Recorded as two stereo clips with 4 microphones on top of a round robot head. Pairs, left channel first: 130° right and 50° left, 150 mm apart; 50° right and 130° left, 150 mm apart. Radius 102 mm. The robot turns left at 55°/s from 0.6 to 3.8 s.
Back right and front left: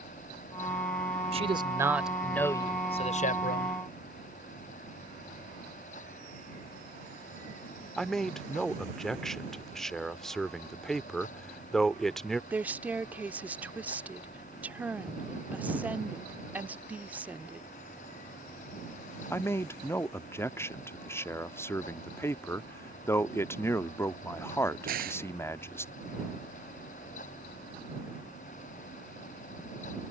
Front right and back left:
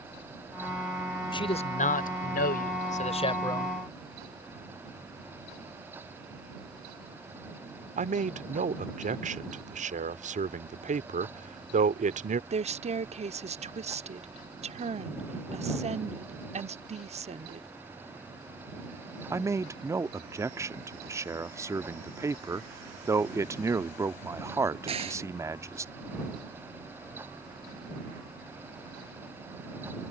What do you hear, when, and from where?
1.3 s a man speaking: 5° left; by 3.8 s 125° right
8.0 s a man speaking: 145° left
12.5 s a woman speaking: 125° left
19.3 s a man speaking: 175° left
24.9 s a crack: 80° left